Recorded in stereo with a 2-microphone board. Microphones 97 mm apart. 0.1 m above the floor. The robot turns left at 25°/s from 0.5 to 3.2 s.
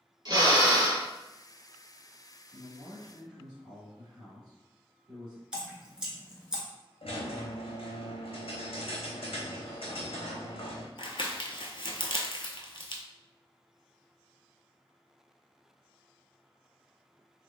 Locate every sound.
0.2 s a drill: 40° right (ahead or behind), 1.5 m; by 1.0 s 35° right (ahead or behind), 1.5 m
2.5 s a man speaking: 25° right (ahead or behind), 1.8 m; by 5.4 s 30° right (ahead or behind), 1.8 m
5.5 s dripping: 10° right (ahead or behind), 0.8 m
7.0 s a squeak: 80° left, 0.8 m
11.0 s crumpling: 60° left (ahead or behind), 0.5 m